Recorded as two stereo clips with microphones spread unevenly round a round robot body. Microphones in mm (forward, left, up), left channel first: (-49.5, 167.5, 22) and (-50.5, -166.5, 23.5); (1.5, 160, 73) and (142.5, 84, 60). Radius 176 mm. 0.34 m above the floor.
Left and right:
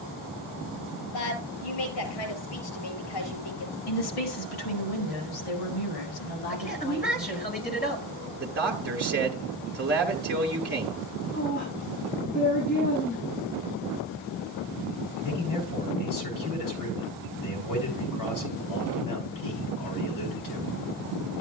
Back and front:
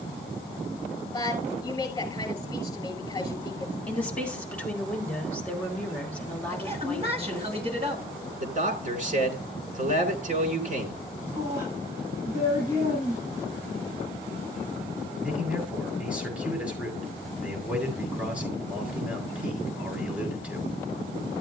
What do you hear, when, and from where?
1.1 s a woman speaking: 80° left, 7.5 m
3.9 s a woman speaking: 70° left, 4 m
6.5 s a man speaking: 20° left, 4.5 m
8.4 s a man speaking: 35° right, 2.5 m
11.3 s a woman speaking: 25° left, 9.5 m
15.2 s a man speaking: 55° left, 8 m